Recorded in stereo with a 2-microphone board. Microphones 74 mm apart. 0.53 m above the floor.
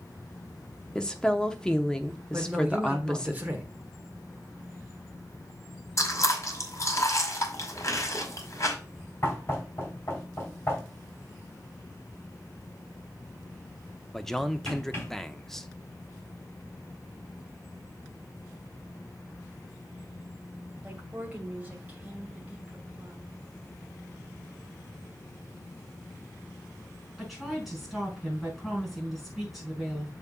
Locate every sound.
0.9 s a woman speaking: 10° left (ahead or behind), 0.8 m
2.3 s a man speaking: 20° right (ahead or behind), 2 m
6.0 s chewing: 45° left (ahead or behind), 2.0 m
9.2 s knocking: 35° left (ahead or behind), 3.5 m
14.1 s a man speaking: 5° left (ahead or behind), 0.6 m
20.8 s a woman speaking: 20° right (ahead or behind), 2.5 m
27.2 s a woman speaking: centre (ahead or behind), 5 m